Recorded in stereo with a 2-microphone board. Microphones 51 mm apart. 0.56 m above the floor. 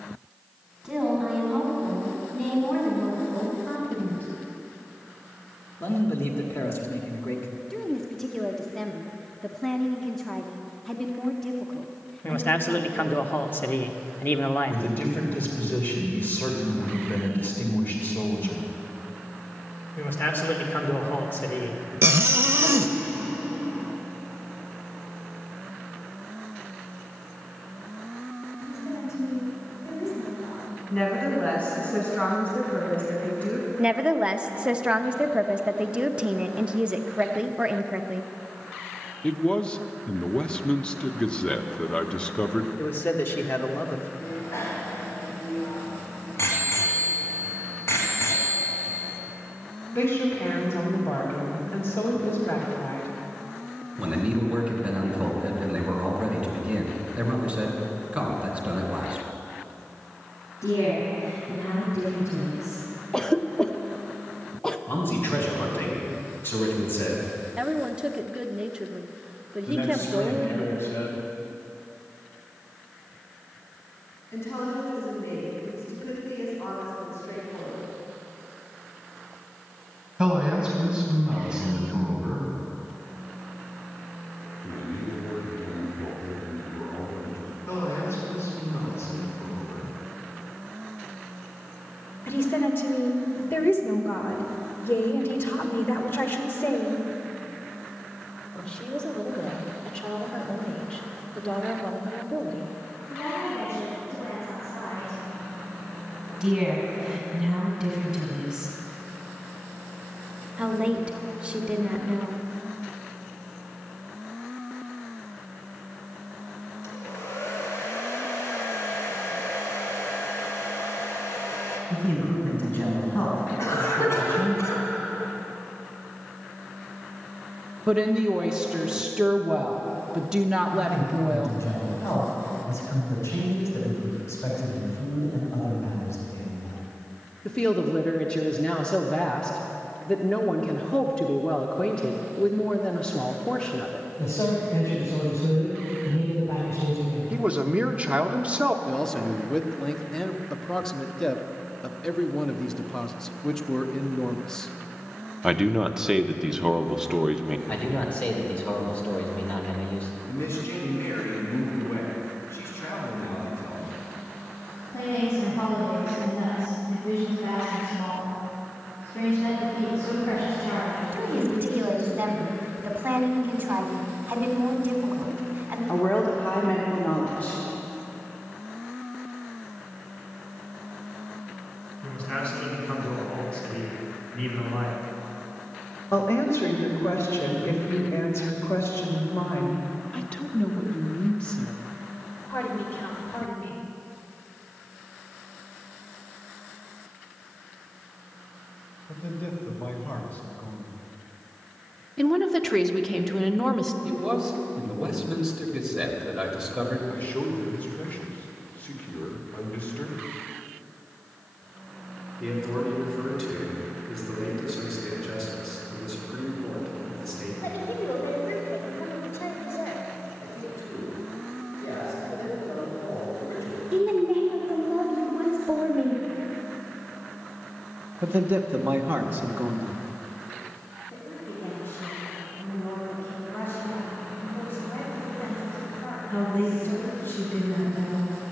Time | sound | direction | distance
0.8 | a woman speaking | 10° right (ahead or behind) | 5 m
5.8 | a man speaking | 60° left (ahead or behind) | 1.5 m
7.7 | a woman speaking | 10° left (ahead or behind) | 0.7 m
12.2 | a man speaking | 45° left (ahead or behind) | 0.8 m
14.7 | a man speaking | 45° left (ahead or behind) | 2.5 m
20.0 | a man speaking | 45° left (ahead or behind) | 1.7 m
22.0 | a zipper | 60° right (ahead or behind) | 0.7 m
28.6 | a woman speaking | 70° left (ahead or behind) | 3.5 m
30.9 | a woman speaking | 30° left (ahead or behind) | 5 m
33.8 | a woman speaking | 25° right (ahead or behind) | 0.6 m
39.2 | a man speaking | 20° left (ahead or behind) | 0.6 m
42.8 | a man speaking | 50° left (ahead or behind) | 1.0 m
44.2 | a bicycle bell | 70° left (ahead or behind) | 3 m
49.9 | a woman speaking | 70° left (ahead or behind) | 2 m
54.0 | a man speaking | 25° right (ahead or behind) | 2.5 m
60.6 | a woman speaking | 80° left | 5 m
63.1 | a cough | 15° left (ahead or behind) | 0.6 m
64.9 | a man speaking | 50° left (ahead or behind) | 4 m
67.6 | a woman speaking | 20° right (ahead or behind) | 0.7 m
69.7 | a man speaking | 60° left (ahead or behind) | 3 m
74.3 | a woman speaking | 65° left (ahead or behind) | 4.5 m
80.2 | a man speaking | 20° right (ahead or behind) | 3 m
84.6 | a man speaking | 80° left | 6 m
87.7 | a man speaking | 65° left (ahead or behind) | 6 m
92.3 | a woman speaking | 50° left (ahead or behind) | 1.5 m
98.5 | a woman speaking | 20° left (ahead or behind) | 1.8 m
103.1 | a woman speaking | 55° left (ahead or behind) | 4.5 m
106.4 | a woman speaking | 5° right (ahead or behind) | 4.5 m
110.6 | a woman speaking | 25° right (ahead or behind) | 1.3 m
116.8 | a hair dryer | 70° left (ahead or behind) | 3 m
121.9 | a man speaking | 40° left (ahead or behind) | 4.5 m
123.6 | a cough | 80° left | 4 m
127.9 | a woman speaking | 15° right (ahead or behind) | 0.9 m
130.7 | a man speaking | 75° left (ahead or behind) | 3.5 m
137.4 | a woman speaking | 20° left (ahead or behind) | 0.8 m
144.2 | a man speaking | 75° left (ahead or behind) | 3 m
147.3 | a man speaking | 30° right (ahead or behind) | 0.8 m
148.8 | a man speaking | 10° left (ahead or behind) | 0.6 m
155.4 | a man speaking | 10° right (ahead or behind) | 0.6 m
157.7 | a man speaking | 30° left (ahead or behind) | 2 m
160.3 | a man speaking | 65° left (ahead or behind) | 4 m
164.9 | a woman speaking | 50° left (ahead or behind) | 5.5 m
171.1 | a woman speaking | 45° right (ahead or behind) | 1.6 m
175.9 | a woman speaking | 35° left (ahead or behind) | 1.3 m
182.0 | a man speaking | 25° left (ahead or behind) | 4 m
186.1 | a woman speaking | 65° left (ahead or behind) | 1.9 m
190.1 | a woman speaking | 25° left (ahead or behind) | 1.0 m
192.5 | a woman speaking | 50° left (ahead or behind) | 2.5 m
199.1 | a man speaking | 40° left (ahead or behind) | 2.5 m
202.2 | a woman speaking | 5° left (ahead or behind) | 0.9 m
204.1 | a man speaking | 10° right (ahead or behind) | 2 m
207.1 | a man speaking | 40° left (ahead or behind) | 2 m
212.4 | a man speaking | 5° left (ahead or behind) | 5 m
217.6 | a woman speaking | 65° left (ahead or behind) | 2.5 m
220.4 | a man speaking | 80° left | 5.5 m
223.9 | a woman speaking | 25° right (ahead or behind) | 1.3 m
228.2 | a man speaking | 50° right (ahead or behind) | 0.9 m
231.1 | a woman speaking | 50° left (ahead or behind) | 3.5 m
236.3 | a woman speaking | 45° left (ahead or behind) | 5.5 m